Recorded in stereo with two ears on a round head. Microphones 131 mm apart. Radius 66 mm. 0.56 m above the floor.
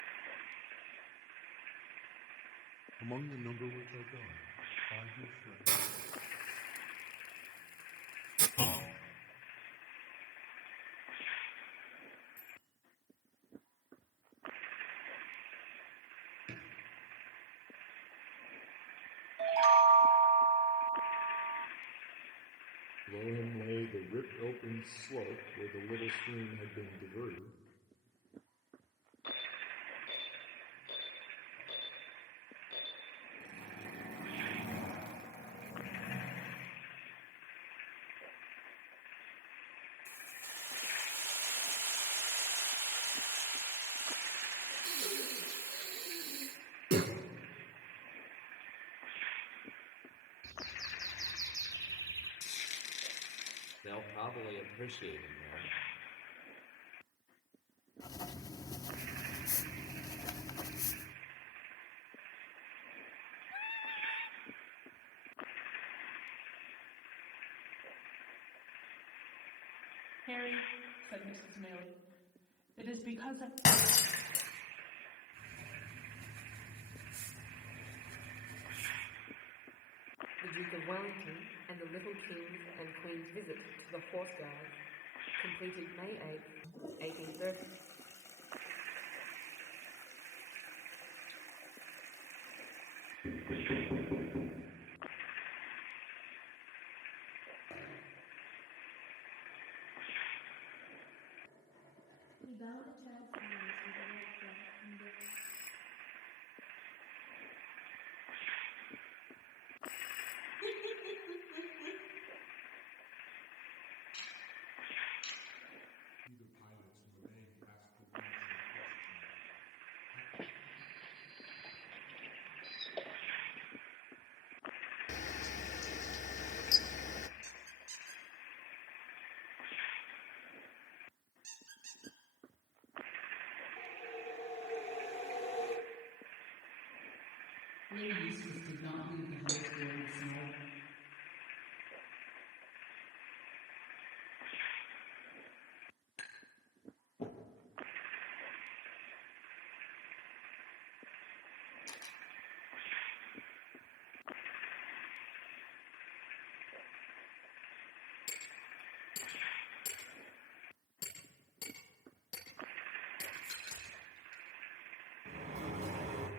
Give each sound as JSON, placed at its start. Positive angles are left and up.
{"t": 3.0, "sound": "a man speaking", "side_deg": 25, "distance_m": 0.6}
{"t": 5.7, "sound": "a hiss", "side_deg": -70, "distance_m": 0.8}
{"t": 8.6, "sound": "a clunk", "side_deg": 15, "distance_m": 0.6}
{"t": 12.4, "sound": "a bicycle bell", "side_deg": 15, "distance_m": 8.0}
{"t": 16.5, "sound": "a drawer", "side_deg": -30, "distance_m": 3.0}
{"t": 19.4, "sound": "a chime", "side_deg": -45, "distance_m": 0.5}
{"t": 23.1, "sound": "a man speaking", "side_deg": 30, "distance_m": 1.2}
{"t": 29.2, "sound": "an alarm", "side_deg": 70, "distance_m": 9.0}
{"t": 33.4, "sound": "a zipper", "side_deg": 70, "distance_m": 7.5}
{"t": 40.0, "sound": "keys jangling", "side_deg": -15, "distance_m": 9.5}
{"t": 44.8, "sound": "breathing", "side_deg": -70, "distance_m": 2.0}
{"t": 50.4, "sound": "a bird", "side_deg": -25, "distance_m": 1.5}
{"t": 52.4, "sound": "frying", "side_deg": 50, "distance_m": 2.0}
{"t": 53.8, "sound": "a man speaking", "side_deg": 45, "distance_m": 2.0}
{"t": 58.0, "sound": "writing", "side_deg": 25, "distance_m": 0.5}
{"t": 63.5, "sound": "singing", "side_deg": 40, "distance_m": 1.1}
{"t": 70.3, "sound": "a woman speaking", "side_deg": -10, "distance_m": 3.5}
{"t": 73.6, "sound": "breaking glass", "side_deg": 60, "distance_m": 3.0}
{"t": 75.3, "sound": "writing", "side_deg": -75, "distance_m": 5.5}
{"t": 80.4, "sound": "a woman speaking", "side_deg": 15, "distance_m": 2.5}
{"t": 86.6, "sound": "a toilet flushing", "side_deg": 20, "distance_m": 1.8}
{"t": 93.2, "sound": "knocking", "side_deg": 0, "distance_m": 3.0}
{"t": 97.7, "sound": "a dropped coin", "side_deg": 25, "distance_m": 8.5}
{"t": 102.5, "sound": "a woman speaking", "side_deg": 50, "distance_m": 7.0}
{"t": 105.2, "sound": "a bell", "side_deg": 65, "distance_m": 1.3}
{"t": 110.6, "sound": "laughter", "side_deg": 20, "distance_m": 5.0}
{"t": 114.1, "sound": "ticking", "side_deg": 40, "distance_m": 6.0}
{"t": 116.2, "sound": "a man speaking", "side_deg": 75, "distance_m": 6.5}
{"t": 120.3, "sound": "a squeak", "side_deg": 5, "distance_m": 0.6}
{"t": 125.1, "sound": "a camera shutter", "side_deg": 55, "distance_m": 0.7}
{"t": 127.4, "sound": "a squeak", "side_deg": -55, "distance_m": 3.0}
{"t": 133.8, "sound": "a whoosh", "side_deg": 40, "distance_m": 1.5}
{"t": 137.9, "sound": "a woman speaking", "side_deg": 85, "distance_m": 8.5}
{"t": 139.5, "sound": "a cowbell", "side_deg": -45, "distance_m": 1.2}
{"t": 146.2, "sound": "tapping", "side_deg": 45, "distance_m": 4.5}
{"t": 151.9, "sound": "a camera shutter", "side_deg": 30, "distance_m": 1.7}
{"t": 158.3, "sound": "hammering", "side_deg": 55, "distance_m": 8.5}
{"t": 163.4, "sound": "a crack", "side_deg": 60, "distance_m": 8.0}
{"t": 165.2, "sound": "a sliding door", "side_deg": -50, "distance_m": 4.0}